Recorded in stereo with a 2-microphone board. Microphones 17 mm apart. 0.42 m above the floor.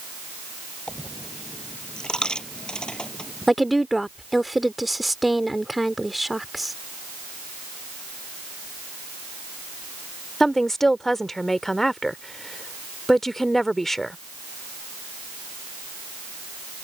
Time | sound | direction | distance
0.9 | a dropped coin | 55° left (ahead or behind) | ?
3.5 | a woman speaking | 5° right (ahead or behind) | ?
10.4 | a woman speaking | 20° left (ahead or behind) | ?